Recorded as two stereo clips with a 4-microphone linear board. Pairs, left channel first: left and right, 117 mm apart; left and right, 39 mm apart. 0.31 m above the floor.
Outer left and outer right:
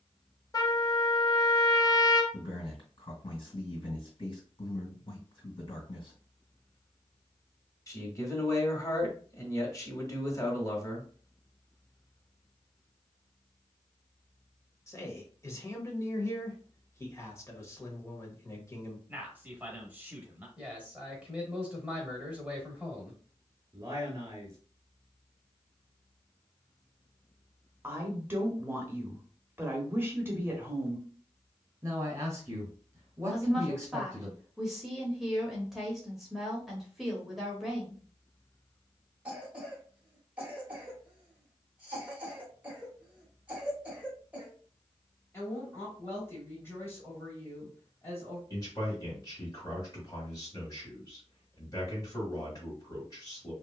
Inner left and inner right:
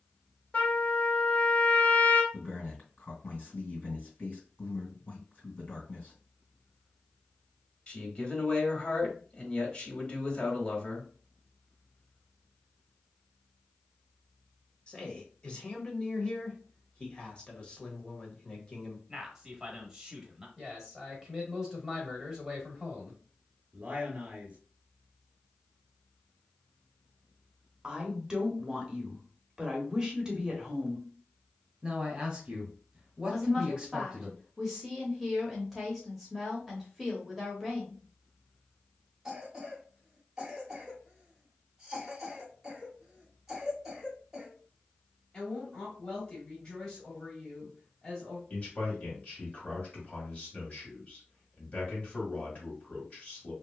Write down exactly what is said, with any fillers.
The baronet caught my sleeve, and his face glimmered white through the darkness. She had given away her heart, and yet she would do without a lover. Say, is Hamden near here? He asked of a slim woman in a gingham. Now, see if I don't shoot him. Yes, I commit most of my murders away from home. Lionize. I don't want you, but I wish you to be at home. Now I ask you, what As can be expected of... We see and hear and taste and smell and feel with our brain. And won't Aunt Wealthy rejoice over you as over... Inch by inch he crouched upon his snowshoes and beckoned for Rod to approach slowly.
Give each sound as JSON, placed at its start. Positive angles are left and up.
{"t": 0.5, "sound": "a trumpet", "side_deg": 35, "distance_m": 0.6}
{"t": 2.3, "sound": "a man speaking", "side_deg": 45, "distance_m": 2.5}
{"t": 7.9, "sound": "a man speaking", "side_deg": 30, "distance_m": 1.2}
{"t": 14.9, "sound": "a man speaking", "side_deg": 25, "distance_m": 0.9}
{"t": 19.1, "sound": "a man speaking", "side_deg": -15, "distance_m": 1.1}
{"t": 20.6, "sound": "a man speaking", "side_deg": -5, "distance_m": 1.1}
{"t": 23.7, "sound": "a man speaking", "side_deg": -25, "distance_m": 0.9}
{"t": 27.8, "sound": "a woman speaking", "side_deg": -20, "distance_m": 1.0}
{"t": 31.8, "sound": "a man speaking", "side_deg": -25, "distance_m": 1.2}
{"t": 33.3, "sound": "a woman speaking", "side_deg": 0, "distance_m": 0.9}
{"t": 39.2, "sound": "a cough", "side_deg": -10, "distance_m": 0.9}
{"t": 45.3, "sound": "a woman speaking", "side_deg": 20, "distance_m": 1.8}
{"t": 48.5, "sound": "a man speaking", "side_deg": 35, "distance_m": 1.8}